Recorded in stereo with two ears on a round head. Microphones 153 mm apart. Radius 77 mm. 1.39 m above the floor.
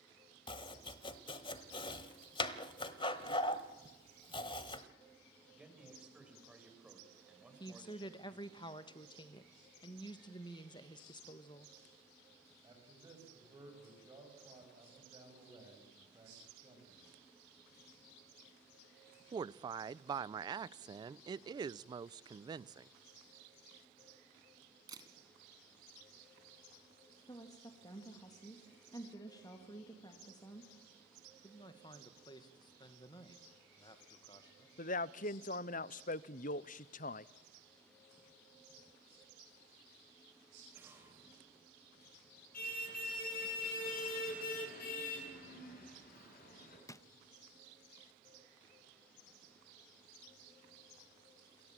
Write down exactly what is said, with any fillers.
He exerted every power to attain it, and used the means at his disposal. After this, the bird was dog-trot up and down the ledge and practiced jumping. Fortified by my accent, it is most convincing. Shall I step down to Hussey and get a shell for you to practice on? Couldn't I find a place to spend the night? Master Prosper? But thou kint I'm an outspoken Yorkshire tie.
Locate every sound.
0.5 s chopping: 30° left (ahead or behind), 1.3 m
5.5 s a man speaking: 5° right (ahead or behind), 5.5 m
7.6 s a woman speaking: 25° left (ahead or behind), 1.2 m
12.6 s a man speaking: 20° right (ahead or behind), 7 m
19.3 s a woman speaking: 25° right (ahead or behind), 0.5 m
24.9 s a camera shutter: 25° right (ahead or behind), 2.5 m
27.3 s a woman speaking: 25° left (ahead or behind), 2 m
31.4 s a man speaking: 25° left (ahead or behind), 1.6 m
34.8 s a man speaking: 50° left (ahead or behind), 0.6 m
40.7 s an explosion: 15° right (ahead or behind), 7.5 m
42.5 s a car horn: 60° left (ahead or behind), 9.5 m
46.9 s a drawer: 20° left (ahead or behind), 0.7 m